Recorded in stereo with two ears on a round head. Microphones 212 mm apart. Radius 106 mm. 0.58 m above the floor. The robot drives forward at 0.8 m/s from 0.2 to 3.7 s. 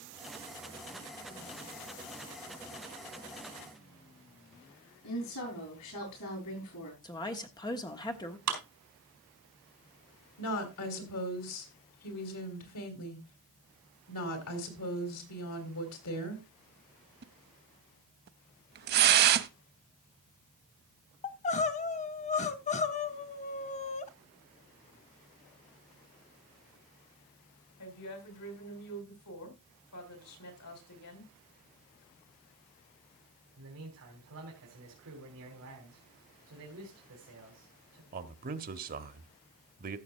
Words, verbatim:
In sorrow shalt thou bring forth. So I suppose I'll have to... Not, I suppose, he resumed faintly. Not, I suppose, beyond what's there. Have you ever driven a mule before? Father de Smet asked again. In the meantime, Telemachus and his crew were nearing land, so they loosed the sails. On the prince's side, they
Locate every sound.
5.0 s a woman speaking: 85° left, 8.5 m
7.0 s a woman speaking: 20° left (ahead or behind), 1.3 m
8.5 s a clap: 75° right (ahead or behind), 5 m
10.4 s a woman speaking: 75° left (ahead or behind), 3.5 m
17.2 s a splash: 45° right (ahead or behind), 0.6 m
21.2 s crying: 30° left (ahead or behind), 0.8 m
27.8 s a woman speaking: 75° left (ahead or behind), 4.5 m
33.6 s a man speaking: 65° right (ahead or behind), 3 m
38.1 s a man speaking: 40° right (ahead or behind), 0.9 m